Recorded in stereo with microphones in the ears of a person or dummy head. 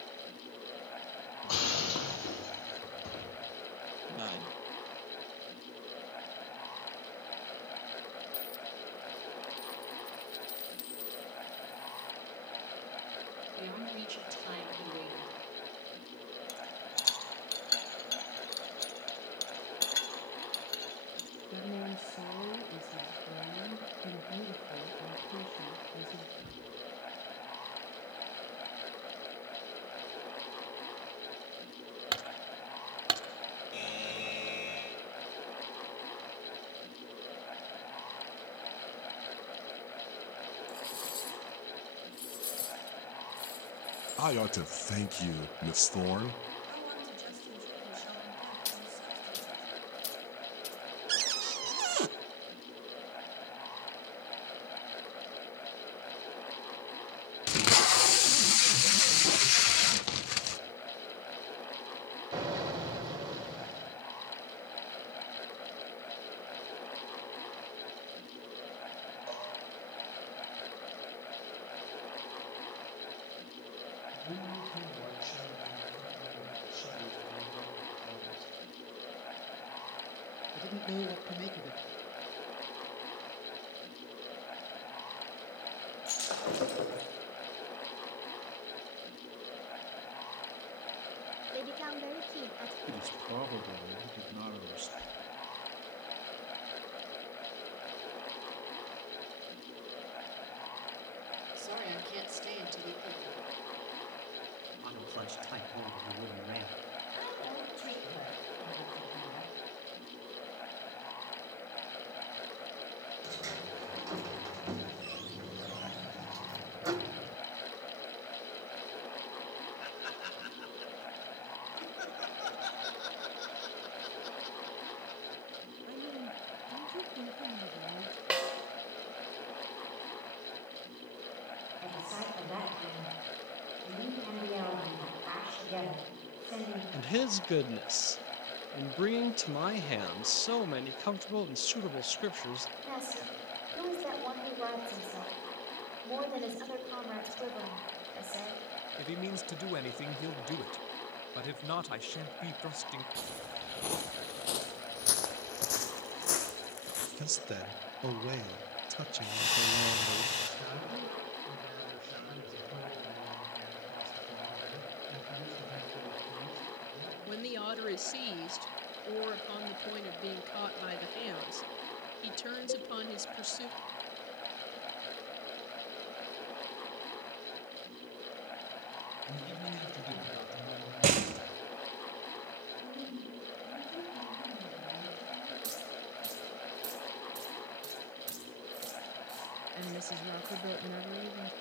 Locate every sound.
1.4 s breaking glass: 75° left (ahead or behind), 6 m
4.1 s a man speaking: 15° right (ahead or behind), 0.6 m
8.3 s a dropped coin: 20° left (ahead or behind), 0.7 m
13.6 s a woman speaking: 55° right (ahead or behind), 3 m
16.5 s a rattle: 15° left (ahead or behind), 1.1 m
21.5 s a woman speaking: 45° left (ahead or behind), 1.7 m
26.4 s a whoosh: 55° right (ahead or behind), 4 m
32.1 s a clunk: 35° right (ahead or behind), 1.4 m
33.7 s a buzzer: 60° left (ahead or behind), 6.5 m
40.7 s cutlery clinking: 20° left (ahead or behind), 1.1 m
44.2 s a man speaking: 75° left (ahead or behind), 0.6 m
46.7 s a woman speaking: 85° right, 6 m
48.6 s a dropped coin: 35° left (ahead or behind), 1.0 m
51.1 s a cupboard door: 60° right (ahead or behind), 0.6 m
57.5 s tape being pulled: 70° left (ahead or behind), 0.6 m
62.3 s an explosion: 25° right (ahead or behind), 5.5 m
69.3 s a cowbell: 35° right (ahead or behind), 5 m
74.1 s a man speaking: 25° left (ahead or behind), 5 m
80.5 s a man speaking: 15° left (ahead or behind), 1.6 m
86.1 s breaking glass: 80° left, 8.5 m
91.5 s a woman speaking: 15° right (ahead or behind), 0.9 m
92.9 s a man speaking: 50° right (ahead or behind), 1.4 m
95.0 s a whoosh: 60° right (ahead or behind), 2.5 m
101.6 s a woman speaking: 50° right (ahead or behind), 4 m
104.8 s a man speaking: 75° right (ahead or behind), 3 m
107.1 s a woman speaking: 30° left (ahead or behind), 7 m
113.2 s a sliding door: 25° right (ahead or behind), 0.9 m
119.8 s laughter: 85° left, 6 m
125.9 s a woman speaking: 50° right (ahead or behind), 1.1 m
128.3 s a snare drum: 10° right (ahead or behind), 3 m
131.8 s a woman speaking: 15° right (ahead or behind), 6 m
136.9 s a man speaking: 60° left (ahead or behind), 0.6 m
142.8 s a woman speaking: 15° right (ahead or behind), 5 m
149.0 s a man speaking: 60° left (ahead or behind), 0.6 m
153.2 s footsteps: 20° right (ahead or behind), 1.4 m; by 157.1 s 70° left (ahead or behind), 3.5 m
157.2 s a man speaking: 55° right (ahead or behind), 1.0 m
159.2 s a splash: 35° left (ahead or behind), 4 m
160.6 s a man speaking: 90° right, 7.5 m
167.3 s a woman speaking: 40° left (ahead or behind), 0.7 m
172.7 s a cowbell: 45° left (ahead or behind), 1.8 m
179.3 s a man speaking: 60° left (ahead or behind), 7.5 m
181.0 s a door slam: 50° right (ahead or behind), 0.7 m
182.8 s a woman speaking: 40° left (ahead or behind), 8.5 m
185.6 s a dropped coin: 25° right (ahead or behind), 6.5 m
189.8 s a woman speaking: 50° right (ahead or behind), 0.7 m